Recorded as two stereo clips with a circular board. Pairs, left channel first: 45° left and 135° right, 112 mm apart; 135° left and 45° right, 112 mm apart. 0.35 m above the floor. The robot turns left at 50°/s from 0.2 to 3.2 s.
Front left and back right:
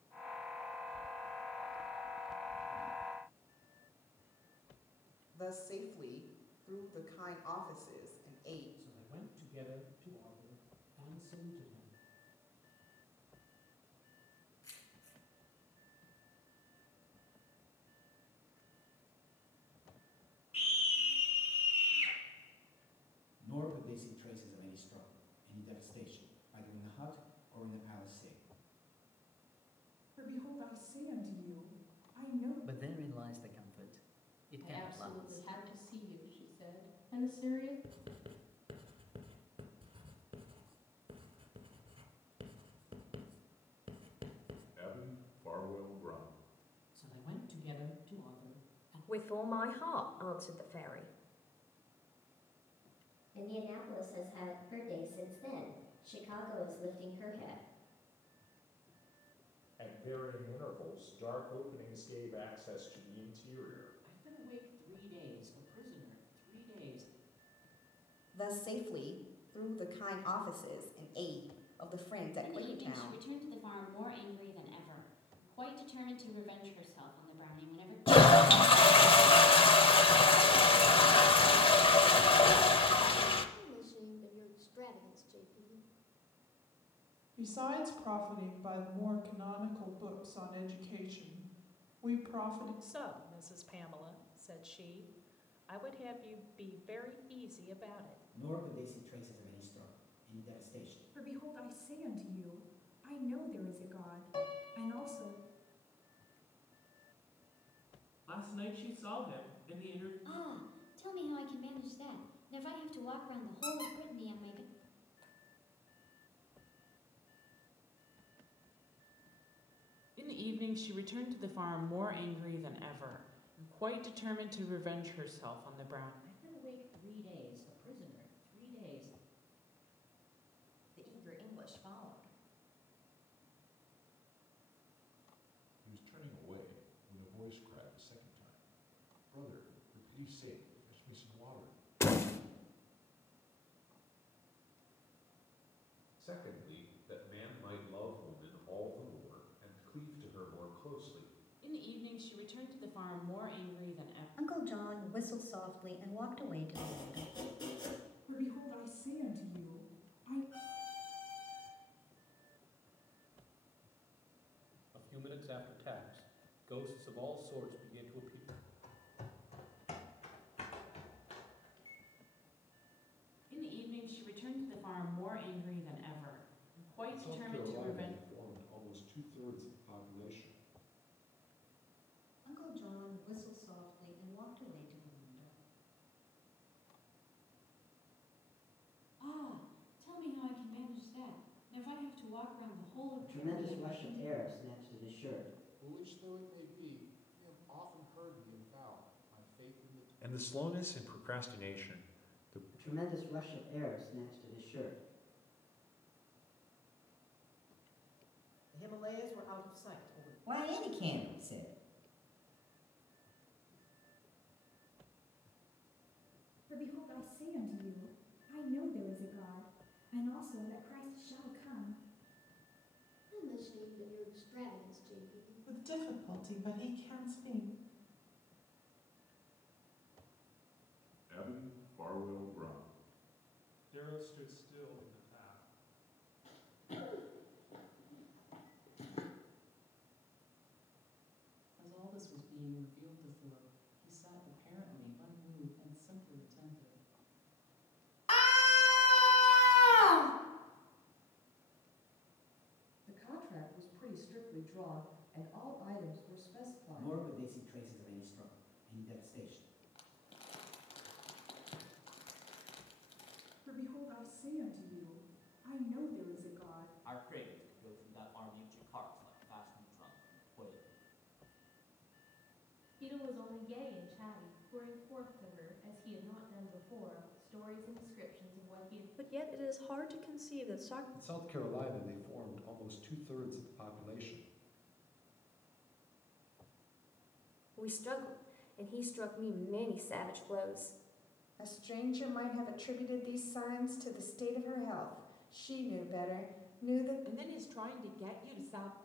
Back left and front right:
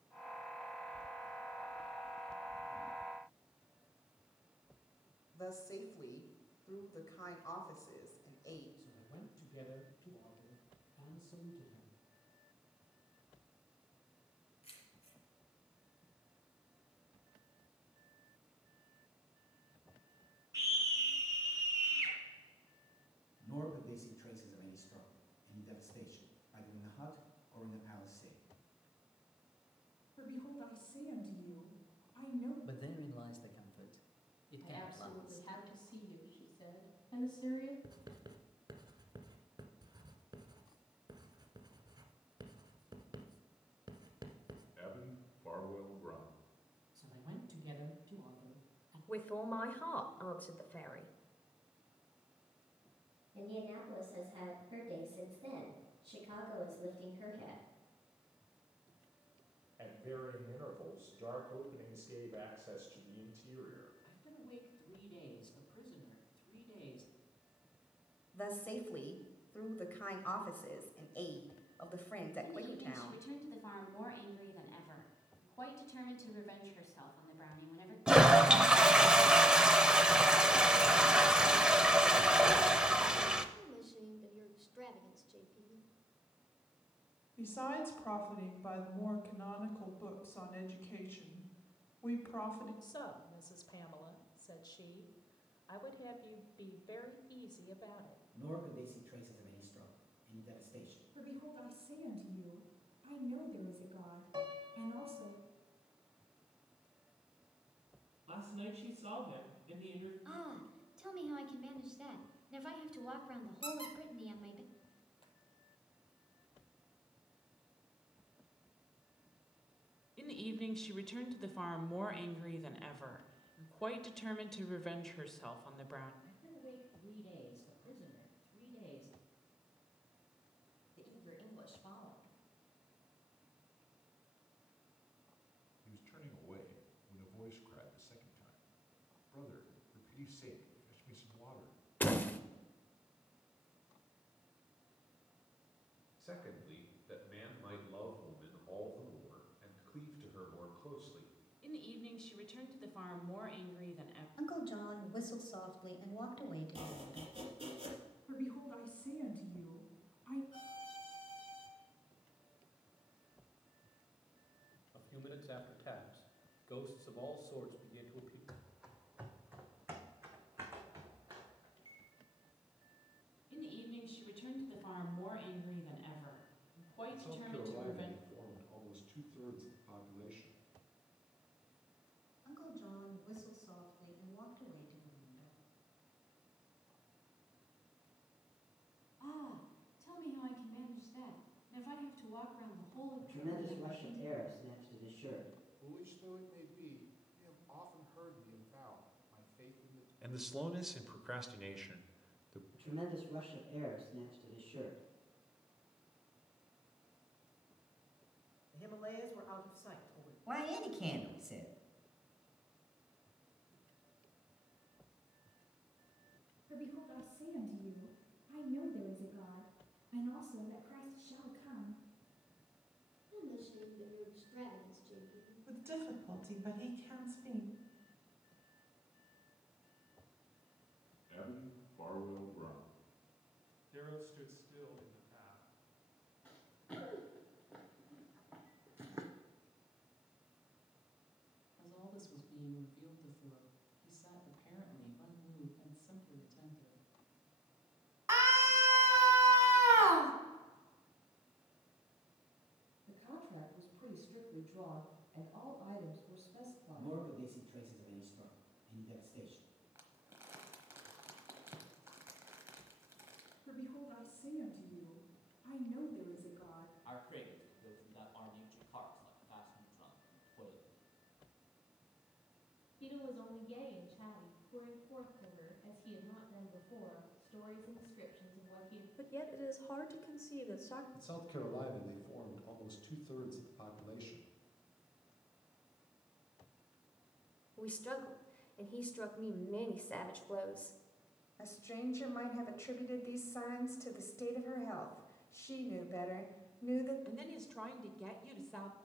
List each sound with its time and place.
5.3 s a woman speaking: 90° left, 1.6 m
8.8 s a man speaking: 170° left, 1.3 m
14.6 s keys jangling: 105° left, 2.5 m
20.5 s a scream: 15° left, 4 m
23.4 s a man speaking: 80° left, 2.5 m
30.2 s a woman speaking: 170° left, 2.5 m
32.6 s a man speaking: 150° left, 1.1 m
34.6 s a woman speaking: 90° left, 3 m
37.8 s writing: 95° right, 1.1 m
44.8 s a man speaking: 65° left, 1.6 m
47.0 s a man speaking: 5° left, 2.5 m
49.1 s a man speaking: 80° left, 0.9 m
53.3 s a woman speaking: straight ahead, 4 m
59.8 s a man speaking: 10° left, 1.4 m
64.0 s a man speaking: 175° left, 2.5 m
68.3 s a woman speaking: 65° left, 1.3 m
72.4 s a woman speaking: 75° left, 2 m
78.1 s a toilet flushing: 35° left, 0.6 m
83.5 s a woman speaking: 40° left, 1.1 m
87.4 s a woman speaking: 165° right, 1.9 m
92.8 s a woman speaking: 145° left, 1.0 m
98.3 s a man speaking: 25° left, 5 m
101.2 s a woman speaking: 45° right, 2.5 m
104.3 s a piano: 5° left, 1.1 m
108.3 s a woman speaking: 25° right, 4 m
110.2 s a woman speaking: 40° left, 1.6 m
113.6 s a squeak: 95° left, 1.2 m
120.2 s a woman speaking: 140° right, 0.9 m
126.2 s a man speaking: 130° left, 3 m
131.0 s a woman speaking: 140° left, 2.5 m
135.8 s a man speaking: 165° right, 2.0 m
142.0 s a door slam: 80° left, 0.5 m
146.2 s a man speaking: 45° left, 1.6 m
151.6 s a woman speaking: 55° left, 1.6 m
154.4 s a woman speaking: 115° left, 1.6 m
156.8 s chopping: 10° right, 2 m
158.3 s a woman speaking: 60° left, 2.5 m
160.5 s a violin: 115° left, 2.5 m
164.9 s a man speaking: straight behind, 1.3 m
168.5 s running footsteps: 45° left, 1.1 m; by 171.7 s 15° left, 2.5 m
171.8 s a microwave: 175° left, 3 m
173.5 s a woman speaking: 115° left, 3 m
177.1 s a man speaking: 35° left, 3.5 m
182.4 s a woman speaking: 75° left, 3.5 m
189.2 s a woman speaking: 75° left, 2.5 m
193.2 s a man speaking: 20° left, 3.5 m
195.8 s a man speaking: 115° right, 1.3 m
200.2 s a man speaking: 35° left, 0.8 m
202.7 s a man speaking: 10° right, 3.5 m
208.7 s a man speaking: 75° left, 1.6 m
210.5 s a man speaking: 130° right, 1.7 m
216.7 s a woman speaking: 15° left, 5 m
223.3 s a woman speaking: 10° right, 4.5 m
225.7 s a woman speaking: 20° left, 2.5 m
231.3 s a man speaking: 150° left, 3 m
233.9 s a man speaking: 20° left, 2.5 m
236.4 s running footsteps: 60° left, 3 m; by 239.3 s 15° left, 1.1 m
241.8 s a woman speaking: 170° left, 2.5 m
248.3 s a scream: 20° left, 2.5 m
253.1 s a woman speaking: 20° right, 4.5 m
256.9 s a man speaking: 25° right, 2.5 m
259.9 s crumpling: 20° left, 1.1 m
263.7 s a woman speaking: 160° left, 3 m
267.1 s a man speaking: 105° left, 2 m
273.0 s a woman speaking: 140° left, 2.5 m
279.2 s a woman speaking: 140° left, 0.9 m
281.1 s a man speaking: 115° left, 1.8 m
287.8 s a woman speaking: 80° left, 1.0 m
291.6 s a woman speaking: 75° left, 1.5 m
297.2 s a woman speaking: 145° right, 1.1 m